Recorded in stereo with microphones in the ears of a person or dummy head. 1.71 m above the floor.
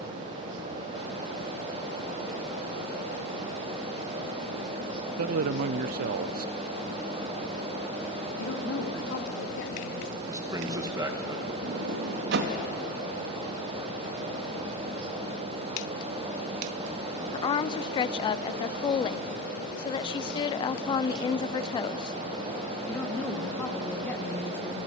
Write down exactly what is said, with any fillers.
Settle it among yourselves. This brings us back to it. Her arms were stretched up at their full length, so that she stood upon the ends of her toes. You don't know what probably happened.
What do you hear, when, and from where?
5.2 s a man speaking: 50° right (ahead or behind), 0.7 m
8.4 s a woman speaking: 60° left (ahead or behind), 3.5 m
10.3 s a man speaking: 20° right (ahead or behind), 2 m
11.6 s a sliding door: 65° right (ahead or behind), 2.5 m
17.3 s a woman speaking: 25° left (ahead or behind), 0.6 m
22.9 s a woman speaking: 10° left (ahead or behind), 2.0 m